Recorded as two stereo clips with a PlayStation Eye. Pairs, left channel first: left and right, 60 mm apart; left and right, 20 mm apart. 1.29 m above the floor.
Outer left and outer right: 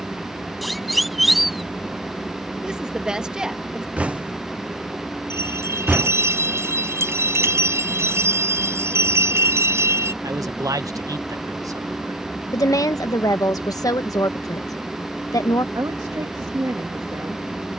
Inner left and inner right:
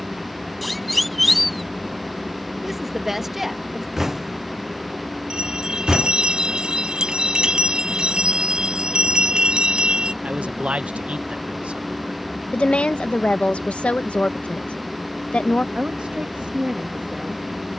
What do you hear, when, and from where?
0.6 s a siren: centre (ahead or behind)
2.6 s a woman speaking: 15° right (ahead or behind)
4.0 s knocking: 20° right (ahead or behind)
5.3 s a bell: 45° right (ahead or behind)
10.2 s a man speaking: 80° right
12.5 s a woman speaking: 85° left
15.8 s a woman speaking: 75° right (ahead or behind)